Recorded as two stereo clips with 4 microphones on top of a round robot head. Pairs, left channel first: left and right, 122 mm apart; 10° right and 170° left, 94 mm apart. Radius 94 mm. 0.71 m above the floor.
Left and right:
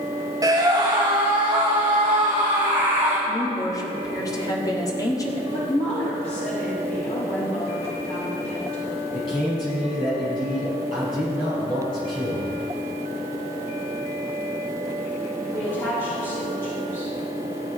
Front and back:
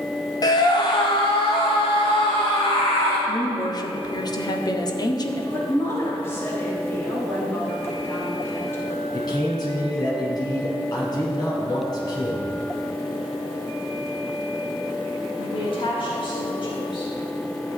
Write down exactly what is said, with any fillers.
Moon worship appears to have been as ancient, but modern, said Anthea when Mother got the pet. It came to me that indeed I did not want to kill. We attached to soldiers.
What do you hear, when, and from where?
0.4 s a scream: 40° right, 0.7 m; by 3.2 s 45° right, 2.5 m
3.3 s a woman speaking: 30° left, 1.6 m
5.5 s a woman speaking: 50° left, 4 m
9.1 s a man speaking: 30° left, 5 m
15.4 s a woman speaking: 15° left, 4.5 m